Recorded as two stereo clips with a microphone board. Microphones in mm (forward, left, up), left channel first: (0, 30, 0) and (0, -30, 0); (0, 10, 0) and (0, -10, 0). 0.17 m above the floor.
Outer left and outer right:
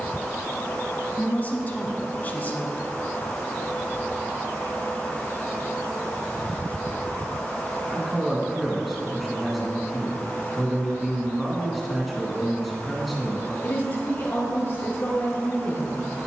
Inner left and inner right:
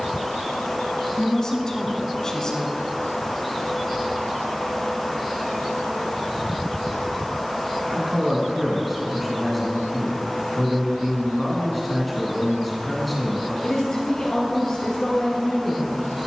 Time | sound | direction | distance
1.2 | a woman speaking | 30° left (ahead or behind) | 1.3 m
7.9 | a man speaking | centre (ahead or behind) | 1.7 m
13.6 | a woman speaking | 30° left (ahead or behind) | 3 m